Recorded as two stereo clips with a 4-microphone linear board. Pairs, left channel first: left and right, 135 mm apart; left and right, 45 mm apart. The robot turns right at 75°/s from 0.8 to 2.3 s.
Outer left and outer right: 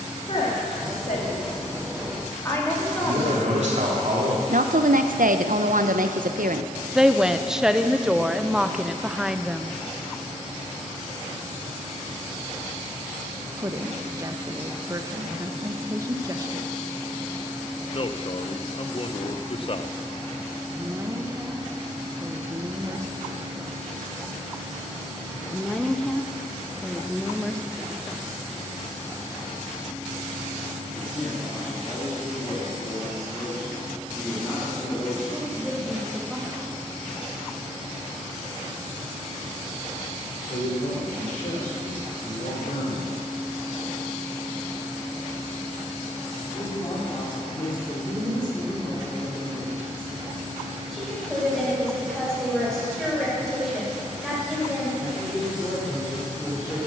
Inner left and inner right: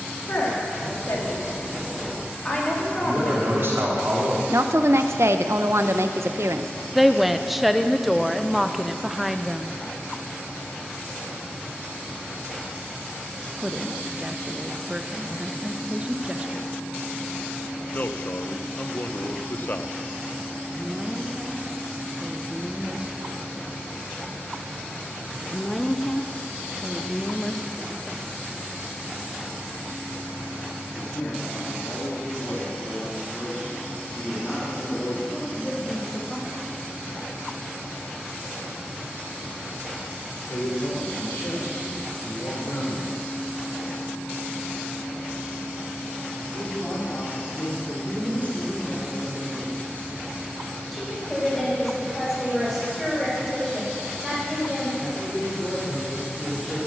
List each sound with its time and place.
0.3 s a woman speaking: 45° left (ahead or behind), 2.5 m; by 3.6 s 20° left (ahead or behind), 2.5 m
3.0 s a man speaking: 60° right (ahead or behind), 3 m
4.5 s a woman speaking: 85° right, 0.7 m
7.0 s a woman speaking: 5° right (ahead or behind), 0.6 m
13.6 s a woman speaking: 25° right (ahead or behind), 0.8 m
17.9 s a man speaking: 40° left (ahead or behind), 0.6 m
20.7 s a woman speaking: 20° right (ahead or behind), 1.2 m
25.5 s a woman speaking: 5° left (ahead or behind), 0.6 m
31.0 s a man speaking: 20° left (ahead or behind), 3 m
35.3 s a woman speaking: centre (ahead or behind), 1.2 m
40.5 s a man speaking: 80° left, 4 m
46.5 s a woman speaking: 35° left (ahead or behind), 3 m
50.9 s a woman speaking: centre (ahead or behind), 5 m
55.0 s a man speaking: 5° left (ahead or behind), 5 m